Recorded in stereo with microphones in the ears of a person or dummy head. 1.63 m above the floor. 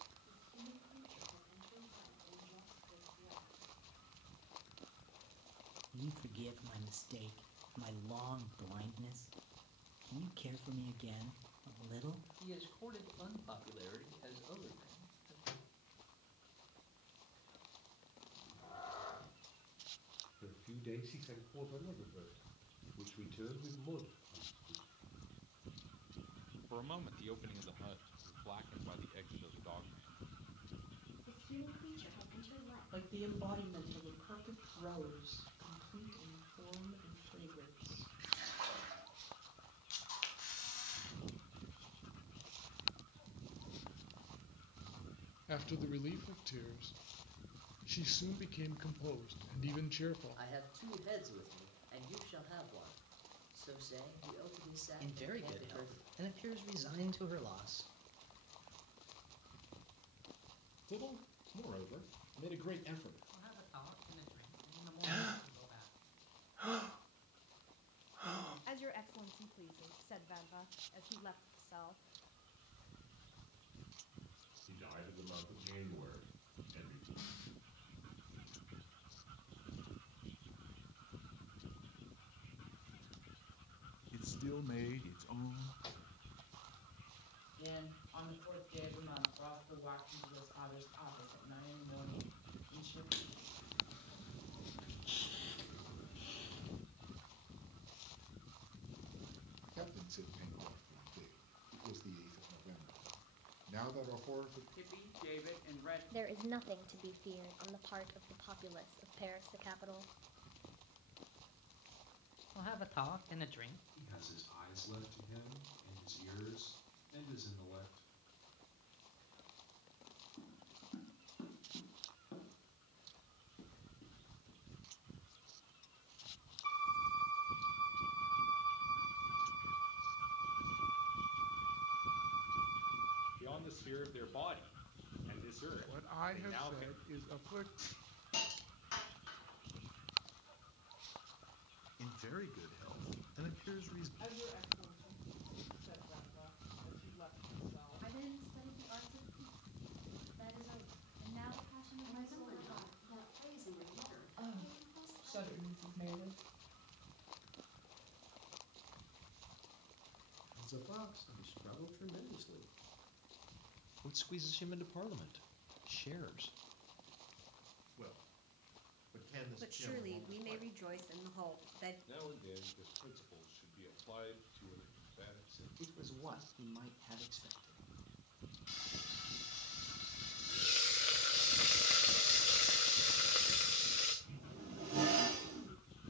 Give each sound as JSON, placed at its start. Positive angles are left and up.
{"t": 0.3, "sound": "a woman speaking", "side_deg": -55, "distance_m": 5.5}
{"t": 5.9, "sound": "a man speaking", "side_deg": -35, "distance_m": 1.0}
{"t": 12.4, "sound": "a man speaking", "side_deg": 5, "distance_m": 1.9}
{"t": 15.4, "sound": "a microwave", "side_deg": 65, "distance_m": 0.5}
{"t": 18.3, "sound": "a cat meowing", "side_deg": 25, "distance_m": 1.5}
{"t": 20.4, "sound": "a man speaking", "side_deg": 5, "distance_m": 1.7}
{"t": 26.7, "sound": "a man speaking", "side_deg": -45, "distance_m": 0.7}
{"t": 31.3, "sound": "a woman speaking", "side_deg": 75, "distance_m": 3.0}
{"t": 32.9, "sound": "a woman speaking", "side_deg": -20, "distance_m": 3.5}
{"t": 38.2, "sound": "a splash", "side_deg": -65, "distance_m": 7.5}
{"t": 39.9, "sound": "a camera shutter", "side_deg": 45, "distance_m": 2.0}
{"t": 45.5, "sound": "a man speaking", "side_deg": 50, "distance_m": 0.8}
{"t": 50.4, "sound": "a man speaking", "side_deg": -75, "distance_m": 2.0}
{"t": 55.0, "sound": "a man speaking", "side_deg": -50, "distance_m": 1.3}
{"t": 60.9, "sound": "a man speaking", "side_deg": 35, "distance_m": 1.8}
{"t": 63.3, "sound": "a man speaking", "side_deg": 85, "distance_m": 1.5}
{"t": 65.0, "sound": "a gasp", "side_deg": -15, "distance_m": 2.0}
{"t": 68.7, "sound": "a woman speaking", "side_deg": 35, "distance_m": 0.7}
{"t": 74.7, "sound": "a man speaking", "side_deg": -75, "distance_m": 6.0}
{"t": 77.2, "sound": "a snare drum", "side_deg": 75, "distance_m": 1.2}
{"t": 84.1, "sound": "a man speaking", "side_deg": 55, "distance_m": 0.5}
{"t": 85.8, "sound": "a microwave", "side_deg": 25, "distance_m": 1.4}
{"t": 87.6, "sound": "a woman speaking", "side_deg": 85, "distance_m": 3.5}
{"t": 93.1, "sound": "writing", "side_deg": 30, "distance_m": 3.5}
{"t": 99.8, "sound": "a man speaking", "side_deg": -60, "distance_m": 1.7}
{"t": 104.8, "sound": "a woman speaking", "side_deg": 60, "distance_m": 1.8}
{"t": 106.1, "sound": "a woman speaking", "side_deg": -25, "distance_m": 0.6}
{"t": 112.5, "sound": "a man speaking", "side_deg": 35, "distance_m": 0.7}
{"t": 114.0, "sound": "a man speaking", "side_deg": 85, "distance_m": 4.0}
{"t": 120.4, "sound": "footsteps", "side_deg": 20, "distance_m": 1.9}
{"t": 126.6, "sound": "a violin", "side_deg": 15, "distance_m": 3.0}
{"t": 133.4, "sound": "a man speaking", "side_deg": 35, "distance_m": 1.4}
{"t": 135.9, "sound": "a man speaking", "side_deg": -65, "distance_m": 0.6}
{"t": 137.8, "sound": "a hiss", "side_deg": 75, "distance_m": 2.5}
{"t": 142.0, "sound": "a man speaking", "side_deg": 65, "distance_m": 0.7}
{"t": 144.2, "sound": "a woman speaking", "side_deg": 40, "distance_m": 3.0}
{"t": 148.0, "sound": "a woman speaking", "side_deg": -60, "distance_m": 1.6}
{"t": 152.1, "sound": "a woman speaking", "side_deg": 70, "distance_m": 4.0}
{"t": 154.4, "sound": "a woman speaking", "side_deg": -40, "distance_m": 1.6}
{"t": 160.6, "sound": "a man speaking", "side_deg": 70, "distance_m": 1.9}
{"t": 164.0, "sound": "a man speaking", "side_deg": 40, "distance_m": 0.9}
{"t": 168.0, "sound": "a man speaking", "side_deg": -75, "distance_m": 2.0}
{"t": 169.6, "sound": "a woman speaking", "side_deg": -55, "distance_m": 1.2}
{"t": 172.1, "sound": "a man speaking", "side_deg": 35, "distance_m": 2.0}
{"t": 175.8, "sound": "a man speaking", "side_deg": -25, "distance_m": 1.8}
{"t": 178.7, "sound": "frying", "side_deg": 25, "distance_m": 1.1}
{"t": 184.2, "sound": "a zipper", "side_deg": -65, "distance_m": 7.5}